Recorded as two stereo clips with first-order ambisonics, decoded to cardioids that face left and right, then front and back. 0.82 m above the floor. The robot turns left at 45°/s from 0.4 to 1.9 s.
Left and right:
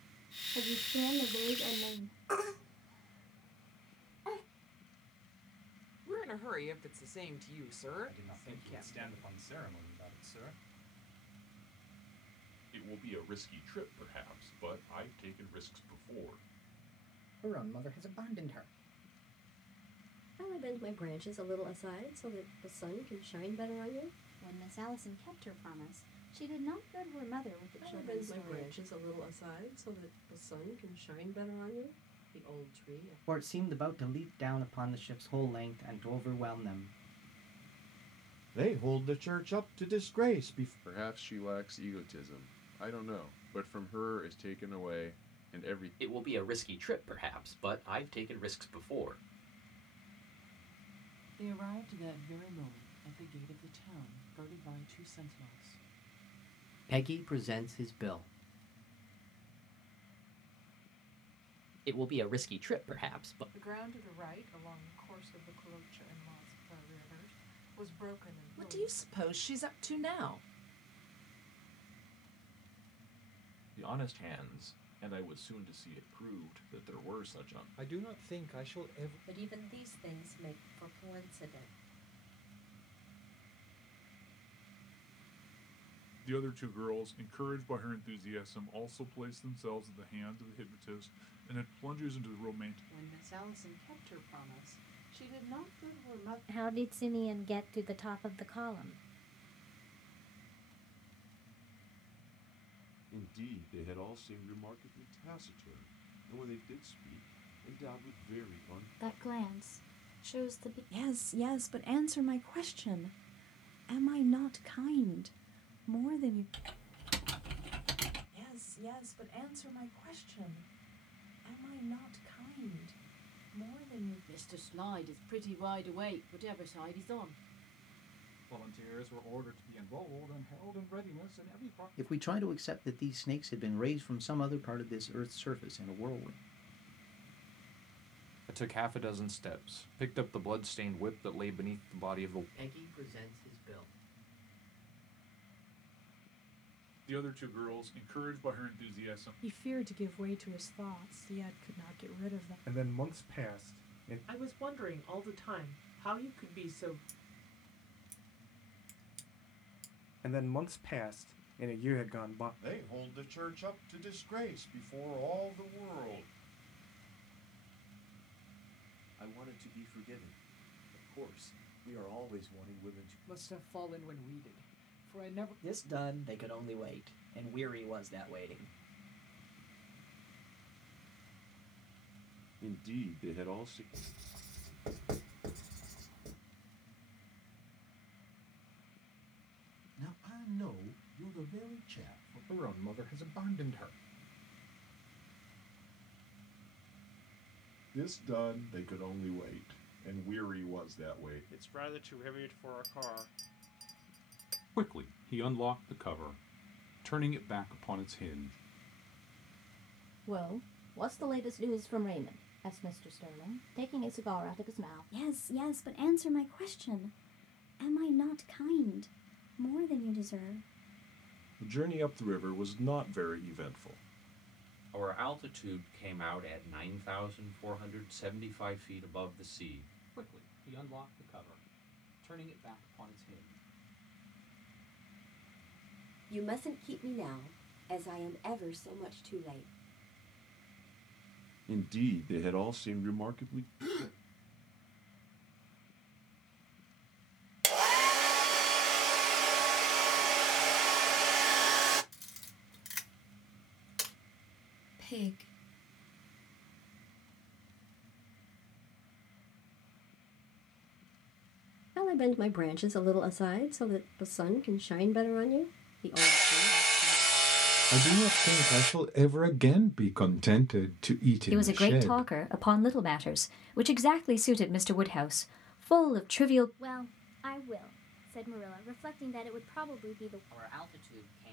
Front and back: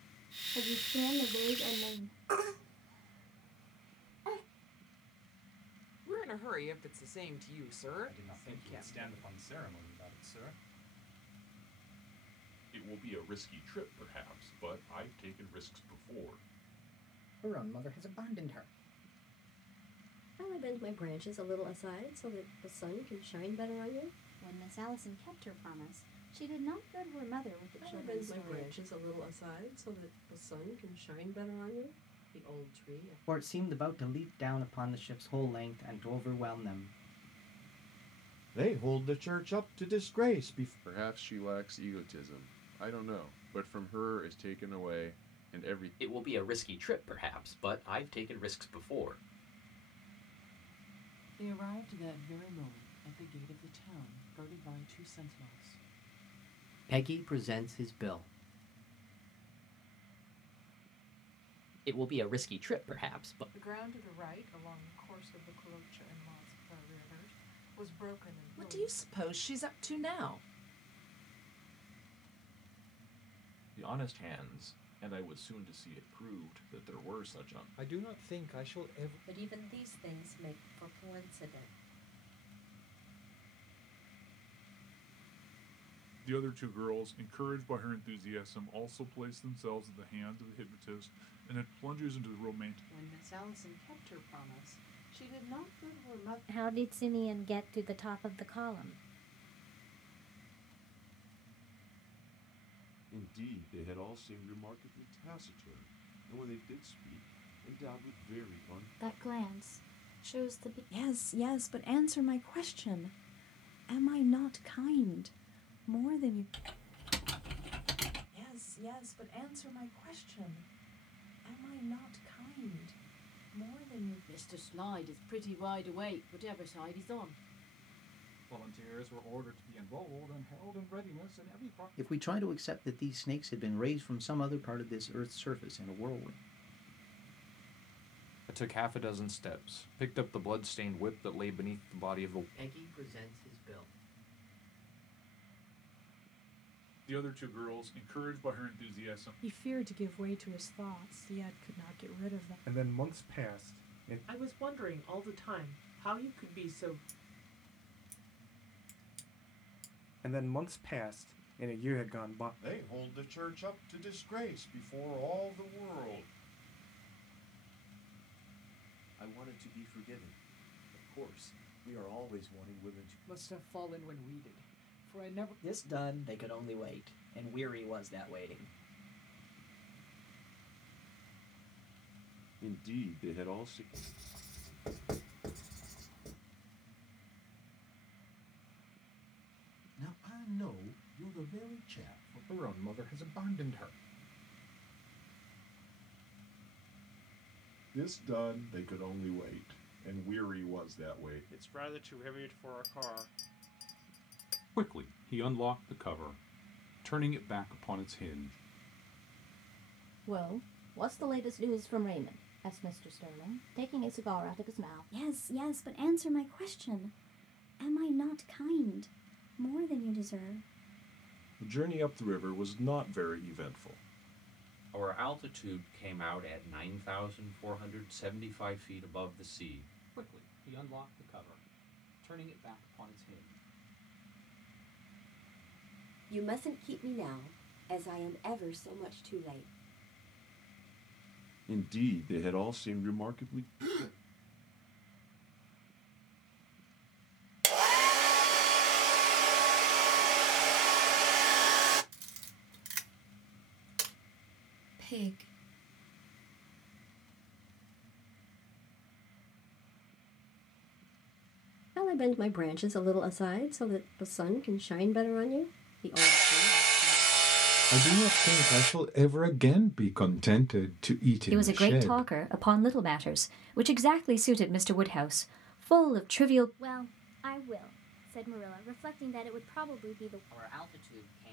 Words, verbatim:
Have you scanned the bag and then... We're in a hurry if it's the same to you, sir. I did not think you would stand upon ceremony about it, sir. It will be a risky trip, perhaps, but I've taken risks before. Her own mother has abandoned her. I'll bend my branches a little aside so that the sun can shine better on you. When Miss Allison kept her promise, she did not go to her mother with the children's story. I'll bend my branches a little aside so that the sun can shine better on you. The old tree. For it seemed about to leap down upon the ship's whole length and to overwhelm them. They hold the church up to disgrace before... Perhaps she lacks egotism. I don't know. But from her is taken away, and every... It will be a risky trip, perhaps, but I've taken risks before. They arrived that very moment at the gate of the town, guarded by two sentinels. Peggy presents his bill. It will be a risky trip, perhaps, but... The ground to the right, along the course of the Colocha and Mazpa rivers, was broken and... What do you suppose she's up to now? The honest hands, and I was soon to see it proved that there were such on. I do not think I shall ever... But even these things make for coincidence. The other two girls, encouraged by her enthusiasm, also placed themselves in the hands of the hypnotist and had plunges into the romantic... When Miss Allison kept her promise, she did not go to her mother... How did Simeon get to the top of the column? Indeed, they had all seemed remarkably taciturn, and when they did speak, endowed with very un... That glance shows the... Be- yes, yes, but answer my question. Am I not kind? More than you... Yes, yes, but answer my question. Am I not kind? More than you... Mister Slide is pretty wide awake, whatever side he's on. Volunteers were ordered to be enrolled and held in readiness in every part... If we try to accept that these snakes had been raised from some other part of this Earth's surface in a whirlwind. I took half a dozen steps, picked up the blood-stained whip that lay beneath the body of the... Peggy presents his bill. The other two girls, encouraged by her enthusiasm... He feared to give way to his thoughts, yet could not get rid of them. And then months passed, and... I was wondering all the time how you could be so... And then months passed, and a year had gone by. They hold the church up to disgrace before all the world. I wanted to be forgiven. Of course, we are always wanting women to... Must have fallen when we did, for I never... This done, they could only wait, and weary was that waiting. Indeed, they had all seen... Now I know you're the very chap for her own mother has abandoned her. This done, they could only wait, and weary was that wait. It's rather too heavy for a car. Quickly, he unlocked the cover, turning it back upon its hinge. Well, what's the latest news from Raymond? Asked Mister Sterling, taking a cigar out of his mouth. Yes, yes, but answer my question. Am I not kind? More than you deserve. The journey up the river was not very eventful. Our altitude came out at nine thousand four hundred seventy-five feet above the sea. Quickly, he unlocked the cover, turning it back upon its hinge. You mustn't keep me now, as I am ever so much too late. Indeed, they had all seemed remarkably... Pig. Well, I bend my branches a little aside so that the sun can shine better on you. The old tree. I do not think I shall ever again be contented to eat in the shed. He was a great talker upon little matters, which exactly suited Mister Woodhouse, full of trivial... Well, I will, said Marilla, reflecting that it would probably be the... Our altitude came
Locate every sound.
0.6 s a woman speaking: 70° right, 1.3 m; by 2.2 s 130° right, 1.3 m
2.3 s a baby crying: 170° right, 1.1 m
6.1 s a woman speaking: 25° left, 0.6 m
8.1 s a man speaking: 120° right, 1.8 m
12.7 s a man speaking: 95° right, 1.5 m
17.4 s a man speaking: 75° right, 1.0 m
20.4 s a woman speaking: 25° right, 1.1 m
24.4 s a woman speaking: 145° right, 0.9 m
27.8 s a woman speaking: 120° right, 1.5 m
33.3 s a man speaking: 65° right, 0.9 m
38.5 s a man speaking: 105° right, 0.6 m
40.9 s a man speaking: 170° left, 0.5 m
46.0 s a man speaking: 40° right, 1.1 m
51.4 s a woman speaking: 70° right, 1.2 m
56.9 s a man speaking: 40° left, 0.5 m
61.9 s a man speaking: 120° right, 0.5 m
63.5 s a woman speaking: 40° right, 1.5 m
68.6 s a woman speaking: 110° right, 0.7 m
73.8 s a man speaking: 125° right, 0.9 m
77.8 s a man speaking: 20° right, 0.7 m
79.3 s a woman speaking: 150° right, 1.5 m
86.2 s a man speaking: 170° right, 0.5 m
92.9 s a woman speaking: 65° right, 1.4 m
96.5 s a woman speaking: 145° right, 0.6 m
103.1 s a man speaking: 60° left, 1.0 m
109.0 s a woman speaking: 65° left, 0.7 m
110.9 s a woman speaking: 45° right, 0.6 m
116.5 s typing on a keyboard: 100° right, 1.4 m
118.3 s a woman speaking: 110° right, 1.9 m
124.3 s a woman speaking: 80° right, 1.0 m
128.5 s a man speaking: 125° right, 1.0 m
132.0 s a man speaking: 60° left, 0.5 m
138.5 s a man speaking: 40° right, 0.6 m
142.6 s a man speaking: 105° right, 1.8 m
147.1 s a man speaking: 105° right, 1.5 m
149.4 s a woman speaking: 160° right, 0.5 m
152.7 s a man speaking: 165° right, 0.8 m
154.3 s a woman speaking: 140° right, 1.4 m
157.1 s scissors: 110° right, 0.7 m
160.2 s a man speaking: 80° left, 0.5 m
162.6 s a man speaking: 85° right, 1.6 m
169.2 s a man speaking: 30° right, 1.2 m
173.3 s a man speaking: 55° left, 0.6 m
175.6 s a man speaking: 70° right, 0.9 m
182.6 s a man speaking: 30° right, 0.6 m
183.9 s writing: 110° right, 1.9 m
190.0 s a man speaking: 110° right, 2 m
192.5 s a man speaking: 125° right, 1.1 m
197.9 s a man speaking: 130° right, 1.2 m
201.5 s a man speaking: 75° left, 0.5 m
202.8 s a clink: 20° right, 0.7 m
204.8 s a man speaking: 50° left, 0.5 m
210.3 s a woman speaking: 150° right, 0.5 m
215.1 s a woman speaking: 110° left, 0.7 m
221.6 s a man speaking: 90° right, 0.6 m
224.9 s a man speaking: 120° right, 1.9 m
230.2 s a man speaking: 165° right, 1.2 m
236.3 s a woman speaking: 155° right, 1.4 m
241.7 s a man speaking: 70° right, 0.6 m
243.8 s a gasp: straight behind, 1.5 m
247.6 s a hair dryer: 145° right, 0.5 m
252.1 s a camera shutter: straight behind, 1.1 m
255.0 s a woman speaking: 160° left, 1.0 m
262.0 s a woman speaking: 65° left, 0.5 m
266.2 s hammering: 155° right, 1.5 m
267.9 s a man speaking: 110° right, 0.5 m
271.5 s a woman speaking: 150° left, 0.6 m
276.8 s a woman speaking: 170° right, 0.6 m
280.5 s a man speaking: 105° right, 2.0 m